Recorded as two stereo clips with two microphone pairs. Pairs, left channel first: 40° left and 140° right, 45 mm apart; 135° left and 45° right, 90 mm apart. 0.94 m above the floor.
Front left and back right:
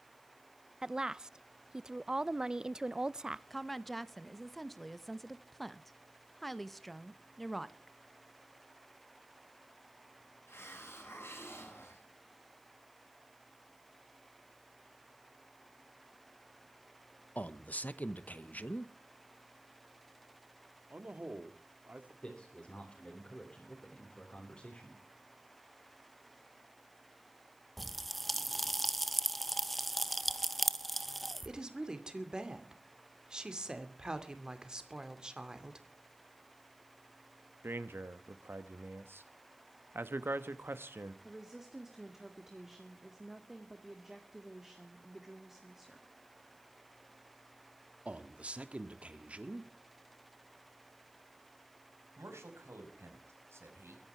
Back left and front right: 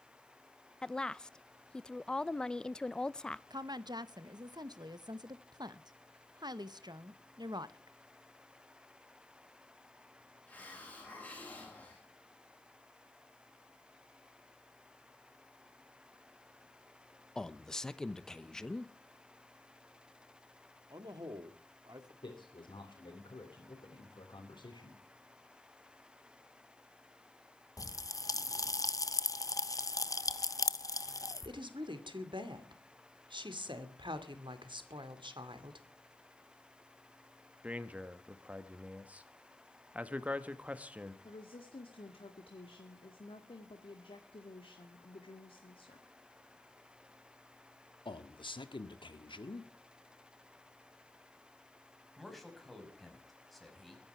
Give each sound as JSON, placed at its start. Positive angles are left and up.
{"t": 0.8, "sound": "a woman speaking", "azimuth_deg": -165, "distance_m": 0.5}
{"t": 3.5, "sound": "a woman speaking", "azimuth_deg": -50, "distance_m": 0.9}
{"t": 10.5, "sound": "a hiss", "azimuth_deg": 60, "distance_m": 7.0}
{"t": 17.4, "sound": "a man speaking", "azimuth_deg": 60, "distance_m": 1.0}
{"t": 20.9, "sound": "a man speaking", "azimuth_deg": -85, "distance_m": 1.8}
{"t": 22.2, "sound": "a man speaking", "azimuth_deg": 105, "distance_m": 4.5}
{"t": 27.8, "sound": "a pop", "azimuth_deg": 130, "distance_m": 1.0}
{"t": 31.4, "sound": "a woman speaking", "azimuth_deg": -70, "distance_m": 2.5}
{"t": 37.6, "sound": "a man speaking", "azimuth_deg": -120, "distance_m": 1.3}
{"t": 41.2, "sound": "a woman speaking", "azimuth_deg": 140, "distance_m": 2.0}
{"t": 48.0, "sound": "a man speaking", "azimuth_deg": 160, "distance_m": 1.6}
{"t": 52.2, "sound": "a man speaking", "azimuth_deg": -135, "distance_m": 5.0}